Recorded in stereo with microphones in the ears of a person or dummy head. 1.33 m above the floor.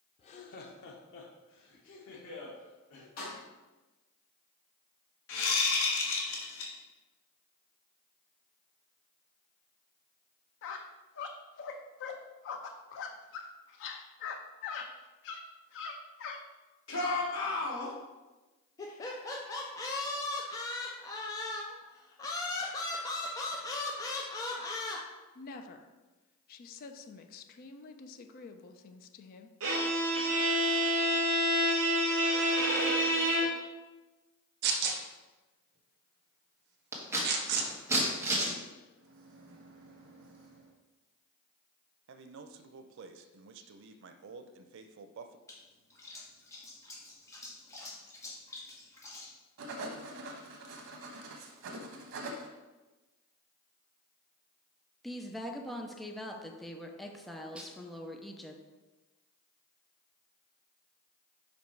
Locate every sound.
0.2 s laughter: 30° left (ahead or behind), 0.5 m; by 3.0 s 80° left, 1.9 m
3.2 s a pop: 55° left (ahead or behind), 3 m
5.3 s a whoosh: 75° left (ahead or behind), 1.6 m
10.6 s a squeak: 70° left (ahead or behind), 0.8 m
16.9 s a shout: 80° left, 2.5 m
18.8 s laughter: 20° left (ahead or behind), 0.6 m
25.4 s a woman speaking: 55° left (ahead or behind), 0.8 m
29.6 s a violin: 75° right (ahead or behind), 1.9 m
34.6 s tearing paper: 60° right (ahead or behind), 1.2 m
36.9 s scissors: 15° right (ahead or behind), 1.5 m
39.0 s a microwave: 75° right (ahead or behind), 1.5 m
42.1 s a man speaking: 70° right (ahead or behind), 0.6 m
45.5 s a splash: 15° left (ahead or behind), 2 m
49.6 s writing: 80° right, 1.0 m
55.0 s a woman speaking: 5° left (ahead or behind), 0.6 m
57.5 s a snare drum: 5° right (ahead or behind), 0.9 m